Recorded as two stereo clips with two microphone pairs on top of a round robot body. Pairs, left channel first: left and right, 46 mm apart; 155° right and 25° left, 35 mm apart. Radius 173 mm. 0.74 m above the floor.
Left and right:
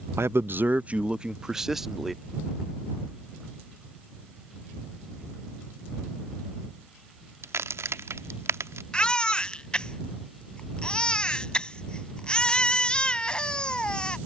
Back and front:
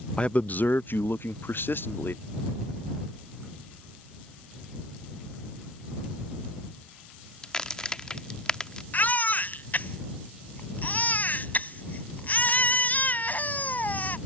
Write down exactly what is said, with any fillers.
I have observed you looking persistently.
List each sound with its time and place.
0.2 s a man speaking: 100° right; by 2.1 s straight behind
7.4 s a crack: 90° right
8.9 s a baby crying: 160° left